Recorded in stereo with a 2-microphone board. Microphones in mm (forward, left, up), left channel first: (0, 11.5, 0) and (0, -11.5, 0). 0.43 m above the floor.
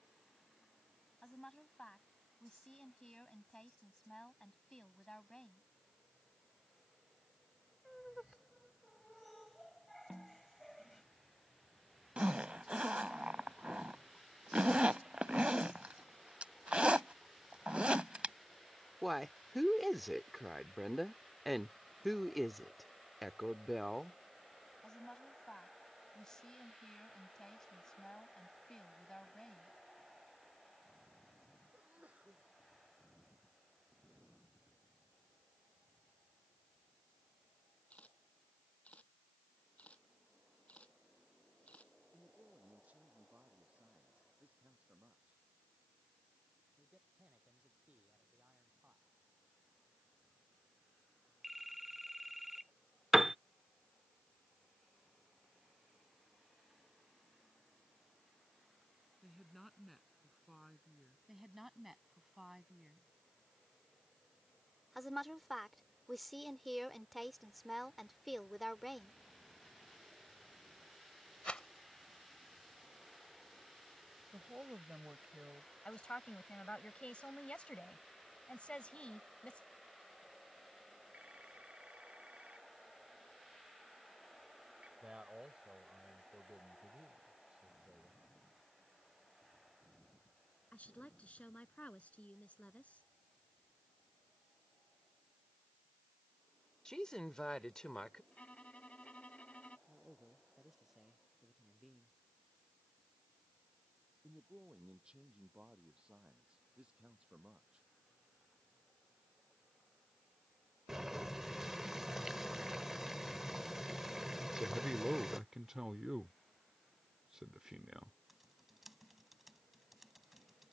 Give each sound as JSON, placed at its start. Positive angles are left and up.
{"t": 1.2, "sound": "a woman speaking", "side_deg": 35}
{"t": 7.8, "sound": "laughter", "side_deg": 5}
{"t": 10.1, "sound": "a snare drum", "side_deg": -30}
{"t": 12.2, "sound": "a zipper", "side_deg": -55}
{"t": 19.0, "sound": "a woman speaking", "side_deg": 0}
{"t": 24.8, "sound": "a woman speaking", "side_deg": 20}
{"t": 31.7, "sound": "a sneeze", "side_deg": -80}
{"t": 37.9, "sound": "a camera shutter", "side_deg": 70}
{"t": 42.1, "sound": "a man speaking", "side_deg": -85}
{"t": 46.8, "sound": "a man speaking", "side_deg": -70}
{"t": 51.4, "sound": "a phone ringing", "side_deg": -5}
{"t": 53.1, "sound": "a piano", "side_deg": -10}
{"t": 59.2, "sound": "a woman speaking", "side_deg": 0}
{"t": 61.3, "sound": "a woman speaking", "side_deg": -10}
{"t": 65.0, "sound": "a woman speaking", "side_deg": 5}
{"t": 71.5, "sound": "a rattle", "side_deg": 50}
{"t": 74.3, "sound": "a woman speaking", "side_deg": -60}
{"t": 75.8, "sound": "a woman speaking", "side_deg": 55}
{"t": 81.1, "sound": "a phone ringing", "side_deg": -70}
{"t": 85.0, "sound": "a man speaking", "side_deg": -40}
{"t": 90.7, "sound": "a woman speaking", "side_deg": 75}
{"t": 96.8, "sound": "a woman speaking", "side_deg": 35}
{"t": 98.3, "sound": "a violin", "side_deg": 70}
{"t": 99.9, "sound": "a man speaking", "side_deg": -5}
{"t": 104.2, "sound": "a man speaking", "side_deg": -50}
{"t": 110.9, "sound": "boiling", "side_deg": -15}
{"t": 114.4, "sound": "a man speaking", "side_deg": -25}
{"t": 118.3, "sound": "typing on a keyboard", "side_deg": -5}